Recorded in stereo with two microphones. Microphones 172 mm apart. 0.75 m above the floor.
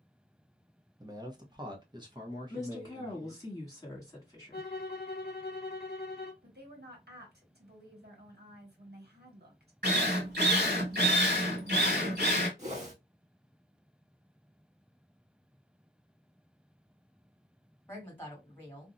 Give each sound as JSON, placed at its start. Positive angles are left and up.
{"t": 1.0, "sound": "a man speaking", "side_deg": -20, "distance_m": 0.7}
{"t": 2.5, "sound": "a woman speaking", "side_deg": 20, "distance_m": 1.7}
{"t": 4.5, "sound": "a violin", "side_deg": 65, "distance_m": 0.7}
{"t": 6.4, "sound": "a woman speaking", "side_deg": -65, "distance_m": 1.3}
{"t": 9.8, "sound": "a drill", "side_deg": -65, "distance_m": 1.4}
{"t": 12.6, "sound": "a whoosh", "side_deg": -40, "distance_m": 1.3}
{"t": 17.9, "sound": "a woman speaking", "side_deg": 10, "distance_m": 1.8}